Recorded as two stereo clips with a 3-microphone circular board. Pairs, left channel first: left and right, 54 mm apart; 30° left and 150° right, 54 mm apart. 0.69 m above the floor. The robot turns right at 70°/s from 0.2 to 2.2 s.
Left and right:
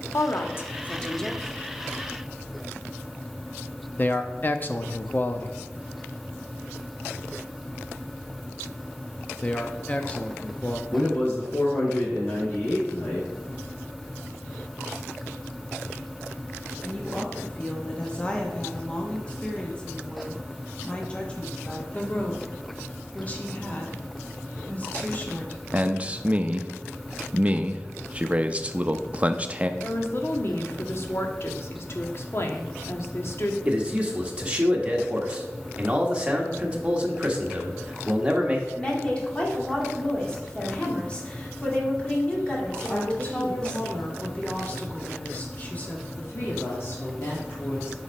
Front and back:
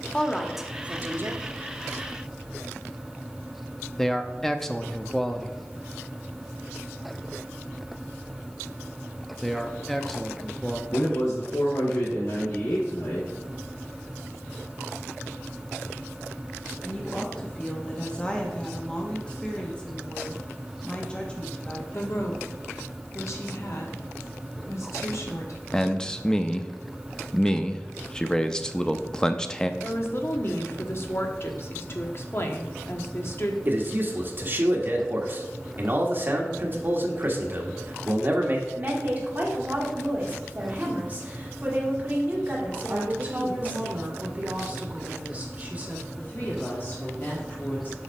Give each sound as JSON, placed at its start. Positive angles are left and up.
{"t": 0.1, "sound": "a woman speaking", "azimuth_deg": 100, "distance_m": 0.9}
{"t": 4.0, "sound": "a man speaking", "azimuth_deg": 110, "distance_m": 0.6}
{"t": 9.4, "sound": "a man speaking", "azimuth_deg": 115, "distance_m": 0.5}
{"t": 10.9, "sound": "a man speaking", "azimuth_deg": 45, "distance_m": 3.0}
{"t": 16.8, "sound": "a woman speaking", "azimuth_deg": 65, "distance_m": 1.0}
{"t": 21.9, "sound": "a woman speaking", "azimuth_deg": 35, "distance_m": 1.5}
{"t": 25.7, "sound": "a man speaking", "azimuth_deg": -40, "distance_m": 0.5}
{"t": 29.8, "sound": "a woman speaking", "azimuth_deg": 60, "distance_m": 1.1}
{"t": 33.6, "sound": "a man speaking", "azimuth_deg": -145, "distance_m": 1.3}
{"t": 38.8, "sound": "a woman speaking", "azimuth_deg": 155, "distance_m": 2.0}
{"t": 42.9, "sound": "a woman speaking", "azimuth_deg": 150, "distance_m": 1.8}
{"t": 46.2, "sound": "a woman speaking", "azimuth_deg": 70, "distance_m": 1.7}